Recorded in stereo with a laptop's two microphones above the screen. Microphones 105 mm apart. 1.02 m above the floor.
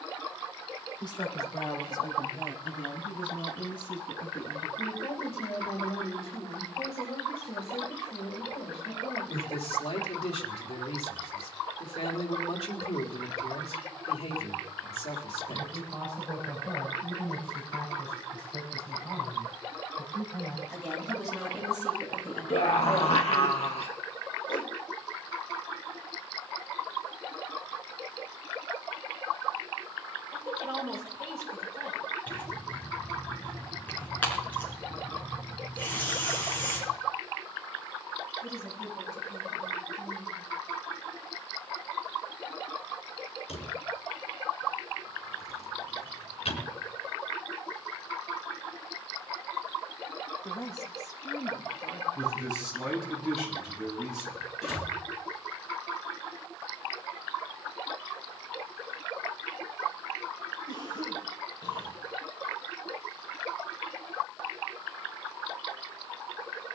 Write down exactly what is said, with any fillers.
He struck his brow with his open head. Again he was not in the secret of the attic. You told me to by the morning tea. There is a reference to a sacred tree in English. What was? With this slight addition to their resources, the family were much improved in appearance, behavior, and self-respect. It would be possible for her, even if she practiced a strictness in tolerance, to keep her life. Again, he was not in the secret of the attic. Almost pays for the play. It is a good one to end on. The rest splendid garden. With this slight addition to their resource.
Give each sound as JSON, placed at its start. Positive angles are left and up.
{"t": 1.0, "sound": "a woman speaking", "side_deg": 45, "distance_m": 4.0}
{"t": 2.6, "sound": "a woman speaking", "side_deg": 55, "distance_m": 2.0}
{"t": 4.8, "sound": "a woman speaking", "side_deg": 70, "distance_m": 5.5}
{"t": 9.3, "sound": "a man speaking", "side_deg": 85, "distance_m": 2.5}
{"t": 15.5, "sound": "a man speaking", "side_deg": 15, "distance_m": 4.0}
{"t": 20.7, "sound": "a woman speaking", "side_deg": 0, "distance_m": 6.0}
{"t": 22.5, "sound": "a scream", "side_deg": 70, "distance_m": 1.5}
{"t": 24.5, "sound": "a whoosh", "side_deg": 50, "distance_m": 1.1}
{"t": 30.3, "sound": "a woman speaking", "side_deg": -25, "distance_m": 4.0}
{"t": 32.3, "sound": "tearing paper", "side_deg": 15, "distance_m": 5.0}
{"t": 38.4, "sound": "a woman speaking", "side_deg": 0, "distance_m": 7.5}
{"t": 43.5, "sound": "a drawer", "side_deg": 80, "distance_m": 4.0}
{"t": 50.4, "sound": "a woman speaking", "side_deg": 35, "distance_m": 1.9}
{"t": 52.1, "sound": "a man speaking", "side_deg": -5, "distance_m": 7.5}
{"t": 54.6, "sound": "a door slam", "side_deg": -5, "distance_m": 9.5}
{"t": 60.7, "sound": "a cough", "side_deg": 45, "distance_m": 5.0}